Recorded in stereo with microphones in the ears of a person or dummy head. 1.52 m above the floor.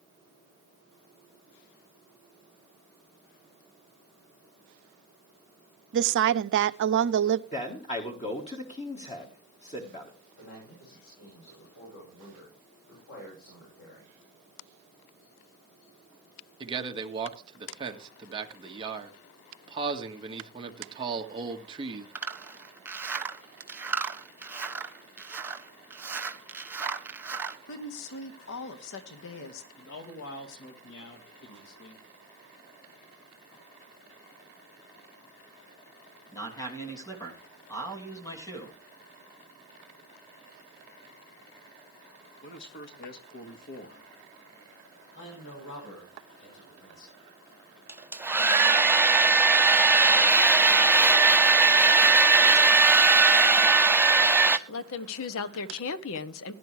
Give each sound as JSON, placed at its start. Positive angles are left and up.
{"t": 5.9, "sound": "a woman speaking", "side_deg": -65, "distance_m": 0.6}
{"t": 7.5, "sound": "a man speaking", "side_deg": 30, "distance_m": 1.5}
{"t": 10.4, "sound": "a man speaking", "side_deg": 65, "distance_m": 7.5}
{"t": 16.6, "sound": "a man speaking", "side_deg": -25, "distance_m": 1.7}
{"t": 22.1, "sound": "a zipper", "side_deg": -10, "distance_m": 1.2}
{"t": 27.7, "sound": "a woman speaking", "side_deg": 65, "distance_m": 1.5}
{"t": 29.8, "sound": "a man speaking", "side_deg": 65, "distance_m": 2.5}
{"t": 36.3, "sound": "a man speaking", "side_deg": 15, "distance_m": 3.0}
{"t": 42.4, "sound": "a man speaking", "side_deg": 60, "distance_m": 1.9}
{"t": 45.1, "sound": "a man speaking", "side_deg": 75, "distance_m": 9.0}
{"t": 47.9, "sound": "a hair dryer", "side_deg": -15, "distance_m": 0.5}
{"t": 54.7, "sound": "a woman speaking", "side_deg": 80, "distance_m": 1.0}